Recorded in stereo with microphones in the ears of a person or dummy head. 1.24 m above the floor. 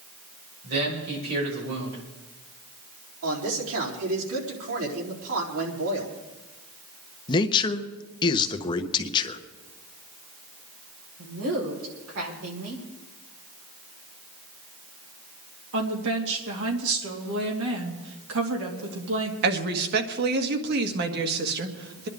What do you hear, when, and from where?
0.6 s a man speaking: 60° right (ahead or behind), 5.5 m
3.2 s a man speaking: 80° right, 4 m
7.3 s a man speaking: 30° left (ahead or behind), 1.2 m
11.2 s a woman speaking: 75° right (ahead or behind), 4.5 m
15.7 s a woman speaking: 80° right, 2.5 m
19.4 s a woman speaking: 60° right (ahead or behind), 1.8 m